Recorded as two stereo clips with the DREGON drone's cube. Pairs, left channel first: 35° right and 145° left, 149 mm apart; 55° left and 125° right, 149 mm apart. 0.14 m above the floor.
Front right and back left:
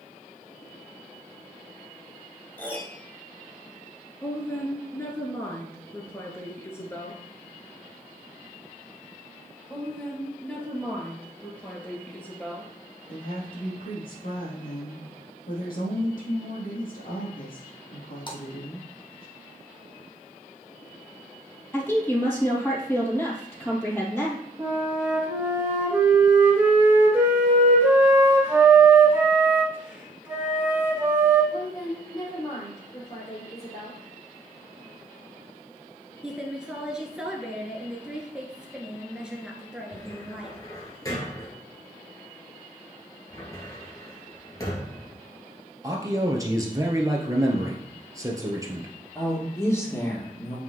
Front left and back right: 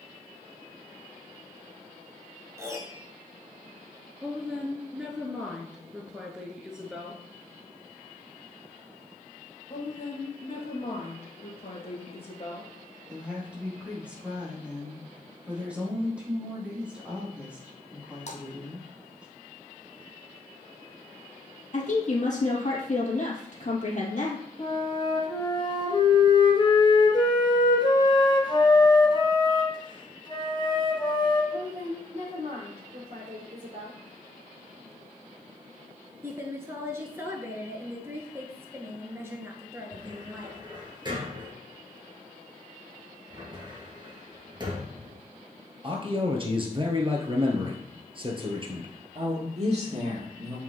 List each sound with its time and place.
2.6 s a piano: 90° right, 1.3 m
4.2 s a woman speaking: 50° right, 1.0 m
9.7 s a woman speaking: 40° left, 1.9 m
13.1 s a woman speaking: 40° right, 3.5 m
18.3 s a splash: 20° left, 1.8 m
21.7 s a woman speaking: 40° left, 2.5 m
24.6 s a flute: 80° left, 1.9 m
31.5 s a woman speaking: 90° right, 4 m
36.2 s a woman speaking: 145° right, 1.3 m
39.9 s a cupboard door: 85° right, 1.7 m
45.8 s a man speaking: 155° right, 1.5 m
49.1 s a woman speaking: 100° right, 2.5 m